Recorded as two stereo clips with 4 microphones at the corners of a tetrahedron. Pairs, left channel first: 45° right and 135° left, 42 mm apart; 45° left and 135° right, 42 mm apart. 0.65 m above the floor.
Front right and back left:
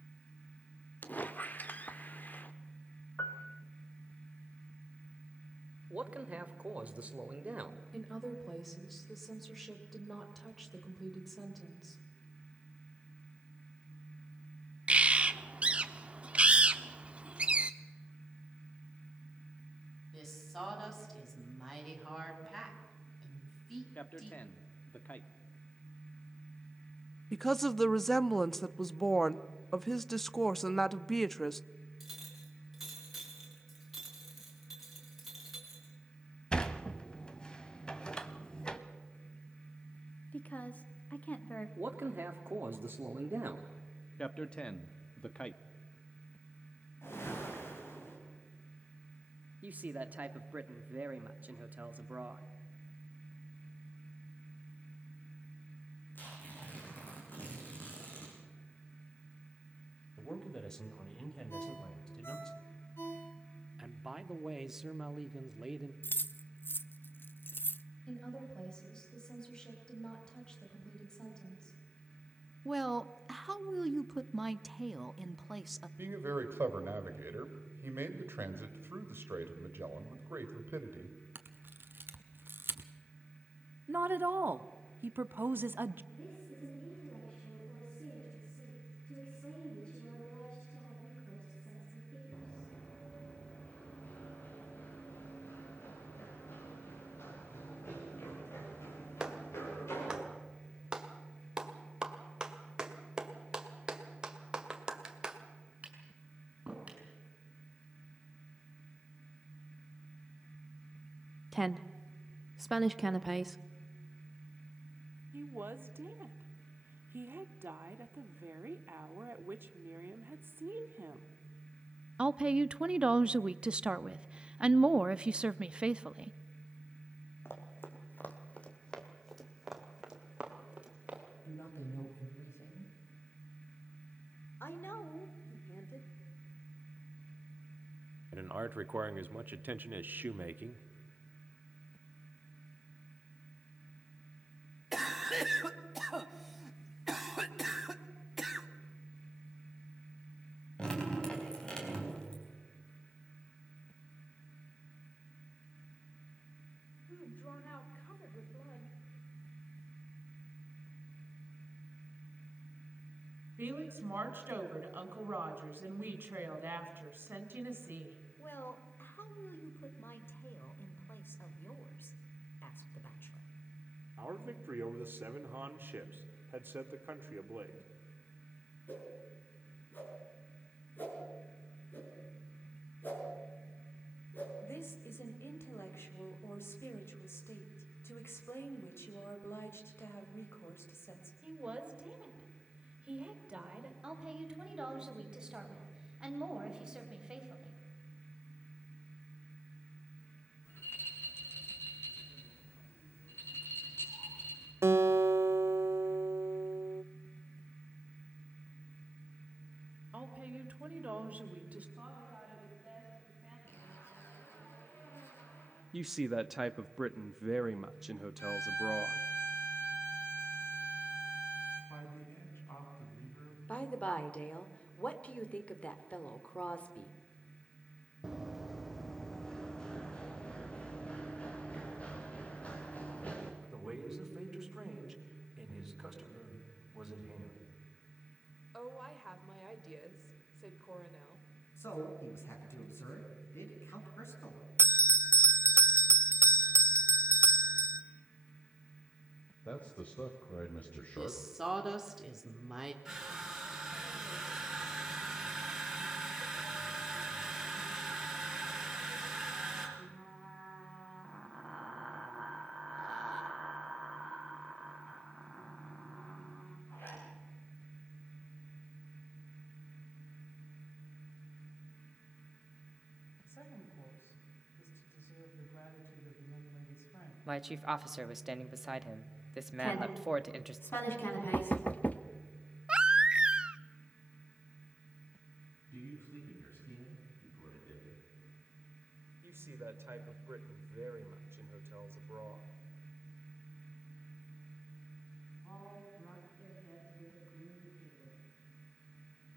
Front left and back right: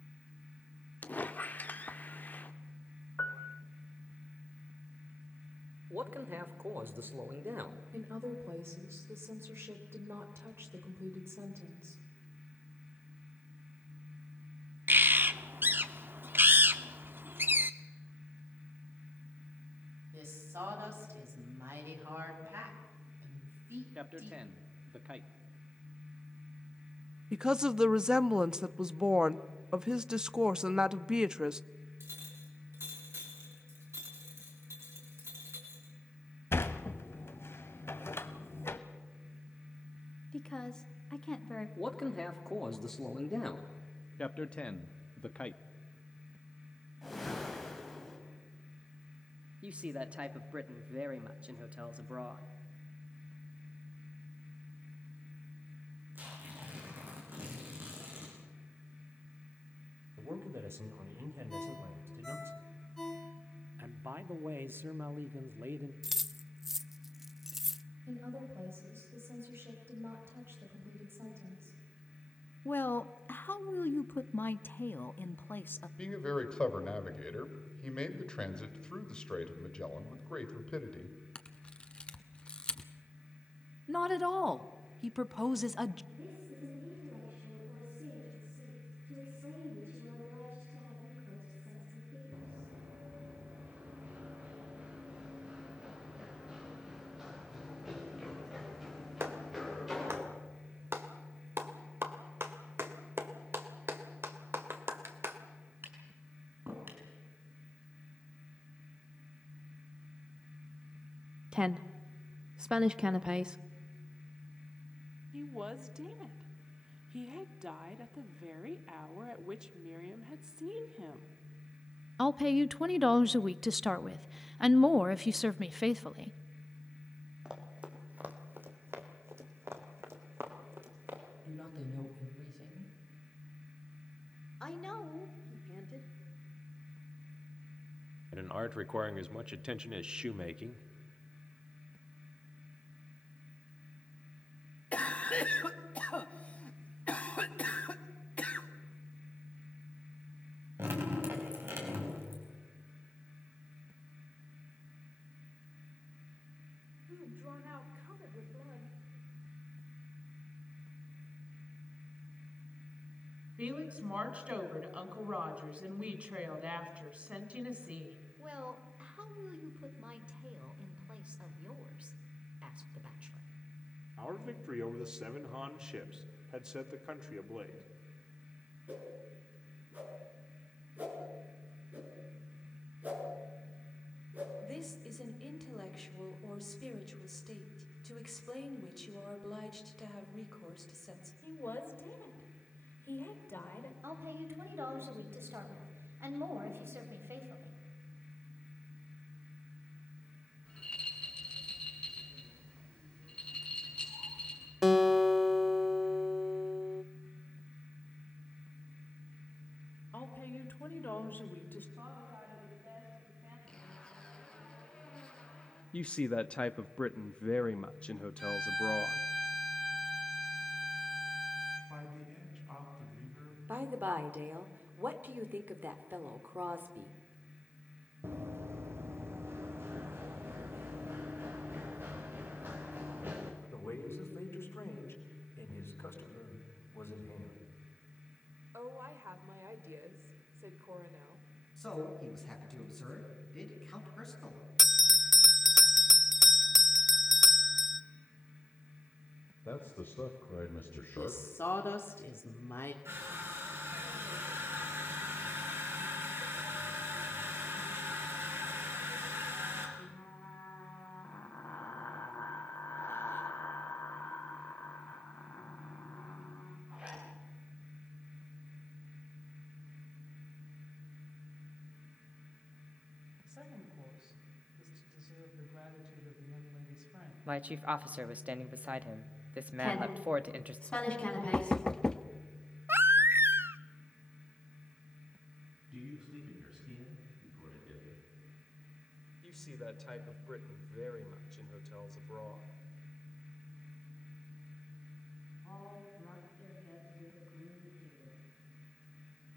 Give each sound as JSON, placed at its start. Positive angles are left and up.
{"t": 1.0, "sound": "a squeak", "azimuth_deg": 0, "distance_m": 1.2}
{"t": 3.2, "sound": "a piano", "azimuth_deg": -5, "distance_m": 1.9}
{"t": 5.9, "sound": "a man speaking", "azimuth_deg": -170, "distance_m": 2.0}
{"t": 7.9, "sound": "a woman speaking", "azimuth_deg": -135, "distance_m": 2.5}
{"t": 14.9, "sound": "a bird", "azimuth_deg": -165, "distance_m": 0.8}
{"t": 20.1, "sound": "a woman speaking", "azimuth_deg": -130, "distance_m": 5.5}
{"t": 23.9, "sound": "a man speaking", "azimuth_deg": -80, "distance_m": 1.3}
{"t": 27.3, "sound": "a woman speaking", "azimuth_deg": -115, "distance_m": 0.5}
{"t": 32.0, "sound": "a clink", "azimuth_deg": -140, "distance_m": 5.5}
{"t": 36.5, "sound": "a sliding door", "azimuth_deg": 25, "distance_m": 1.3}
{"t": 40.3, "sound": "a woman speaking", "azimuth_deg": -20, "distance_m": 1.4}
{"t": 41.8, "sound": "a man speaking", "azimuth_deg": 125, "distance_m": 1.6}
{"t": 44.2, "sound": "a man speaking", "azimuth_deg": 0, "distance_m": 0.7}
{"t": 47.0, "sound": "a whoosh", "azimuth_deg": -45, "distance_m": 5.0}
{"t": 49.6, "sound": "a man speaking", "azimuth_deg": 175, "distance_m": 1.0}
{"t": 56.1, "sound": "tearing paper", "azimuth_deg": -90, "distance_m": 9.0}
{"t": 60.2, "sound": "a man speaking", "azimuth_deg": -120, "distance_m": 3.0}
{"t": 61.5, "sound": "a ringtone", "azimuth_deg": -35, "distance_m": 6.0}
{"t": 63.8, "sound": "a man speaking", "azimuth_deg": -145, "distance_m": 0.9}
{"t": 66.0, "sound": "keys jangling", "azimuth_deg": -55, "distance_m": 0.5}
{"t": 68.1, "sound": "a woman speaking", "azimuth_deg": -115, "distance_m": 4.0}
{"t": 72.7, "sound": "a woman speaking", "azimuth_deg": 45, "distance_m": 0.7}
{"t": 76.0, "sound": "a man speaking", "azimuth_deg": 115, "distance_m": 2.5}
{"t": 81.3, "sound": "a camera shutter", "azimuth_deg": 110, "distance_m": 1.3}
{"t": 83.9, "sound": "a woman speaking", "azimuth_deg": 140, "distance_m": 0.9}
{"t": 86.1, "sound": "a woman speaking", "azimuth_deg": -110, "distance_m": 8.0}
{"t": 92.3, "sound": "running footsteps", "azimuth_deg": -120, "distance_m": 4.0}
{"t": 99.2, "sound": "a clap", "azimuth_deg": -150, "distance_m": 2.0}
{"t": 105.8, "sound": "tapping", "azimuth_deg": -165, "distance_m": 6.0}
{"t": 111.5, "sound": "a woman speaking", "azimuth_deg": -140, "distance_m": 0.5}
{"t": 115.3, "sound": "a woman speaking", "azimuth_deg": 155, "distance_m": 1.3}
{"t": 122.2, "sound": "a woman speaking", "azimuth_deg": 150, "distance_m": 0.5}
{"t": 127.5, "sound": "running footsteps", "azimuth_deg": -65, "distance_m": 2.5}
{"t": 131.4, "sound": "a man speaking", "azimuth_deg": -45, "distance_m": 5.5}
{"t": 134.6, "sound": "a woman speaking", "azimuth_deg": -30, "distance_m": 2.0}
{"t": 138.3, "sound": "a man speaking", "azimuth_deg": 160, "distance_m": 0.8}
{"t": 144.9, "sound": "a cough", "azimuth_deg": 50, "distance_m": 1.3}
{"t": 150.8, "sound": "dripping", "azimuth_deg": -115, "distance_m": 5.0}
{"t": 157.1, "sound": "a woman speaking", "azimuth_deg": -95, "distance_m": 3.0}
{"t": 163.6, "sound": "a woman speaking", "azimuth_deg": 170, "distance_m": 3.0}
{"t": 168.4, "sound": "a woman speaking", "azimuth_deg": -75, "distance_m": 2.0}
{"t": 174.2, "sound": "a man speaking", "azimuth_deg": 155, "distance_m": 1.8}
{"t": 178.9, "sound": "a whoosh", "azimuth_deg": -85, "distance_m": 6.5}
{"t": 184.6, "sound": "a woman speaking", "azimuth_deg": -40, "distance_m": 3.5}
{"t": 191.4, "sound": "a woman speaking", "azimuth_deg": 75, "distance_m": 4.0}
{"t": 194.0, "sound": "a woman speaking", "azimuth_deg": -155, "distance_m": 3.5}
{"t": 200.7, "sound": "a rattle", "azimuth_deg": -25, "distance_m": 7.0}
{"t": 204.8, "sound": "a guitar", "azimuth_deg": 140, "distance_m": 0.8}
{"t": 210.1, "sound": "a woman speaking", "azimuth_deg": 85, "distance_m": 3.0}
{"t": 212.0, "sound": "a woman speaking", "azimuth_deg": -150, "distance_m": 6.0}
{"t": 213.7, "sound": "a zipper", "azimuth_deg": -25, "distance_m": 5.0}
{"t": 215.9, "sound": "a man speaking", "azimuth_deg": 65, "distance_m": 0.5}
{"t": 218.4, "sound": "a violin", "azimuth_deg": -50, "distance_m": 5.5}
{"t": 221.9, "sound": "a man speaking", "azimuth_deg": -55, "distance_m": 6.5}
{"t": 223.7, "sound": "a woman speaking", "azimuth_deg": -100, "distance_m": 1.9}
{"t": 228.2, "sound": "running footsteps", "azimuth_deg": -145, "distance_m": 1.4}
{"t": 233.6, "sound": "a man speaking", "azimuth_deg": 50, "distance_m": 4.5}
{"t": 238.7, "sound": "a woman speaking", "azimuth_deg": -130, "distance_m": 1.9}
{"t": 241.8, "sound": "a man speaking", "azimuth_deg": -40, "distance_m": 5.5}
{"t": 244.8, "sound": "a bell", "azimuth_deg": 140, "distance_m": 0.9}
{"t": 249.7, "sound": "a man speaking", "azimuth_deg": 5, "distance_m": 2.5}
{"t": 251.2, "sound": "a woman speaking", "azimuth_deg": 60, "distance_m": 1.8}
{"t": 253.1, "sound": "crushing", "azimuth_deg": -140, "distance_m": 6.0}
{"t": 260.0, "sound": "frying", "azimuth_deg": 35, "distance_m": 3.5}
{"t": 266.9, "sound": "a zipper", "azimuth_deg": -75, "distance_m": 8.5}
{"t": 273.4, "sound": "a woman speaking", "azimuth_deg": -65, "distance_m": 4.5}
{"t": 277.5, "sound": "a man speaking", "azimuth_deg": -145, "distance_m": 0.9}
{"t": 279.8, "sound": "a woman speaking", "azimuth_deg": -20, "distance_m": 6.0}
{"t": 281.5, "sound": "knocking", "azimuth_deg": -25, "distance_m": 0.9}
{"t": 282.9, "sound": "a baby crying", "azimuth_deg": -155, "distance_m": 0.5}
{"t": 285.9, "sound": "a man speaking", "azimuth_deg": -65, "distance_m": 6.0}
{"t": 289.4, "sound": "a man speaking", "azimuth_deg": 130, "distance_m": 2.5}
{"t": 295.6, "sound": "a woman speaking", "azimuth_deg": 0, "distance_m": 6.0}